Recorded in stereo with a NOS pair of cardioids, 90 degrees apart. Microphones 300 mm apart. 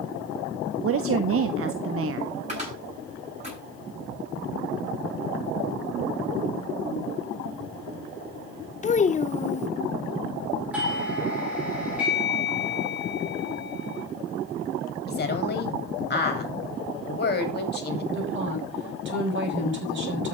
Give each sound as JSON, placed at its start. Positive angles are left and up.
{"t": 0.8, "sound": "a woman speaking", "azimuth_deg": -50, "distance_m": 0.7}
{"t": 2.5, "sound": "a cupboard door", "azimuth_deg": -25, "distance_m": 8.0}
{"t": 8.8, "sound": "a child speaking", "azimuth_deg": 25, "distance_m": 0.5}
{"t": 10.7, "sound": "a doorbell", "azimuth_deg": -5, "distance_m": 5.0}
{"t": 15.1, "sound": "a woman speaking", "azimuth_deg": 35, "distance_m": 3.5}
{"t": 18.1, "sound": "a woman speaking", "azimuth_deg": -40, "distance_m": 6.0}